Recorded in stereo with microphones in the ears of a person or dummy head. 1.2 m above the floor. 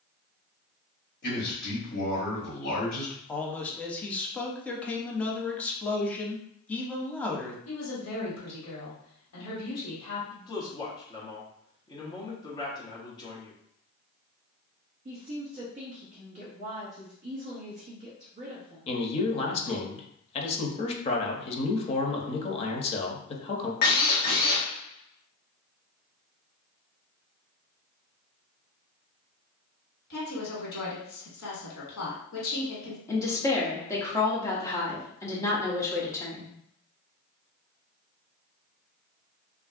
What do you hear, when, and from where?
1.2 s a man speaking: 50° left (ahead or behind), 1.7 m
3.3 s a man speaking: 10° left (ahead or behind), 0.6 m
7.7 s a woman speaking: 80° left, 1.3 m
10.3 s a man speaking: 25° left (ahead or behind), 0.9 m
15.1 s a woman speaking: 35° right (ahead or behind), 1.1 m
18.9 s a man speaking: 35° left (ahead or behind), 0.6 m
23.8 s a drill: 55° left (ahead or behind), 0.8 m
30.1 s a woman speaking: 80° left, 1.4 m
33.1 s a woman speaking: 15° left (ahead or behind), 0.8 m